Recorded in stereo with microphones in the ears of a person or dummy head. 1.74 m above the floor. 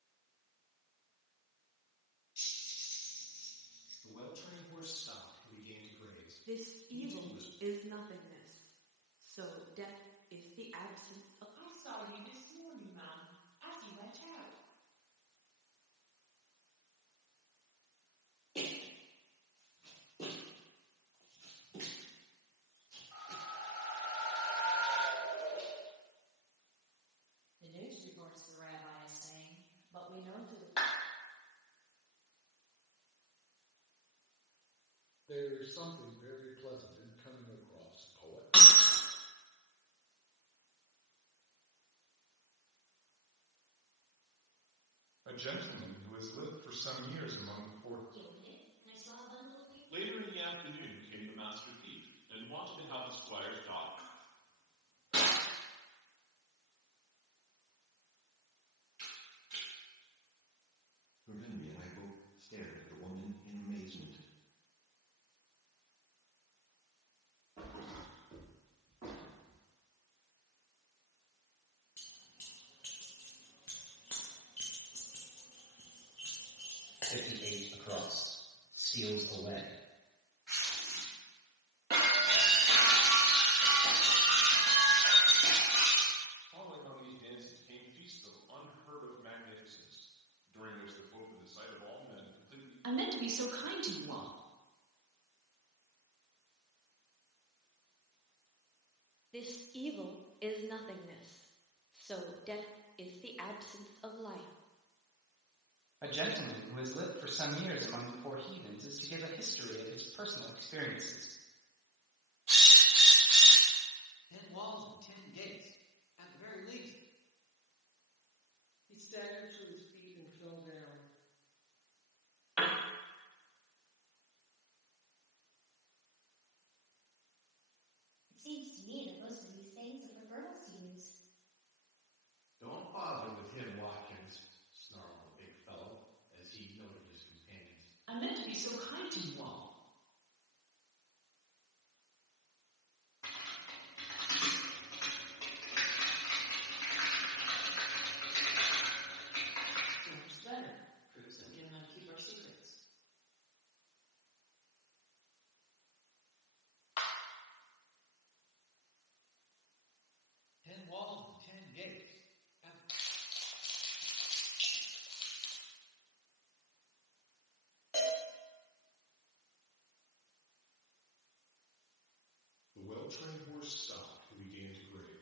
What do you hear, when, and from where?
2.4 s keys jangling: 35° left (ahead or behind), 0.9 m; by 3.9 s 5° left (ahead or behind), 1.5 m
4.0 s a man speaking: 80° left, 1.1 m
6.5 s a woman speaking: 50° right (ahead or behind), 0.6 m
11.6 s a woman speaking: 75° right (ahead or behind), 1.4 m
18.6 s footsteps: 5° left (ahead or behind), 1.9 m; by 23.4 s 35° right (ahead or behind), 3 m
23.1 s a whoosh: 15° right (ahead or behind), 1.6 m
27.6 s a woman speaking: 50° right (ahead or behind), 0.9 m
30.8 s a clap: centre (ahead or behind), 1.4 m
35.3 s a man speaking: 15° left (ahead or behind), 0.7 m
38.5 s breaking glass: 5° left (ahead or behind), 1.9 m
45.2 s a man speaking: 65° right (ahead or behind), 1.2 m
48.1 s a woman speaking: 65° right (ahead or behind), 1.3 m
49.9 s a man speaking: 60° right (ahead or behind), 1.5 m
54.0 s crushing: 20° right (ahead or behind), 1.0 m
59.0 s a camera shutter: 25° right (ahead or behind), 2.0 m
61.3 s a man speaking: 25° left (ahead or behind), 0.7 m
67.6 s a thud: 20° right (ahead or behind), 1.3 m
72.0 s keys jangling: 10° left (ahead or behind), 0.6 m
77.1 s a man speaking: 10° left (ahead or behind), 1.7 m
80.5 s tearing paper: centre (ahead or behind), 1.5 m
81.9 s breaking glass: 30° right (ahead or behind), 0.9 m
86.5 s a man speaking: 20° right (ahead or behind), 1.5 m
92.8 s a woman speaking: 75° right (ahead or behind), 0.9 m
99.3 s a woman speaking: 5° left (ahead or behind), 0.5 m
106.0 s a man speaking: 5° right (ahead or behind), 1.1 m
112.5 s a drill: 30° right (ahead or behind), 1.6 m
114.3 s a man speaking: 80° left, 0.6 m
118.9 s a woman speaking: 40° left (ahead or behind), 0.7 m
122.6 s a piano: centre (ahead or behind), 0.6 m
128.3 s a woman speaking: 35° right (ahead or behind), 1.1 m
132.6 s a man speaking: 35° left (ahead or behind), 1.4 m
138.1 s a woman speaking: 75° right (ahead or behind), 1.3 m
143.2 s typing on a keyboard: 15° left (ahead or behind), 0.9 m
150.0 s a woman speaking: 20° left (ahead or behind), 1.5 m
157.0 s a clap: 25° left (ahead or behind), 0.5 m
160.6 s a man speaking: 35° left (ahead or behind), 0.7 m
162.9 s crumpling: 30° left (ahead or behind), 0.7 m
164.6 s dripping: 35° left (ahead or behind), 1.0 m
167.9 s a cowbell: 15° left (ahead or behind), 0.8 m
172.8 s a man speaking: 55° left (ahead or behind), 0.7 m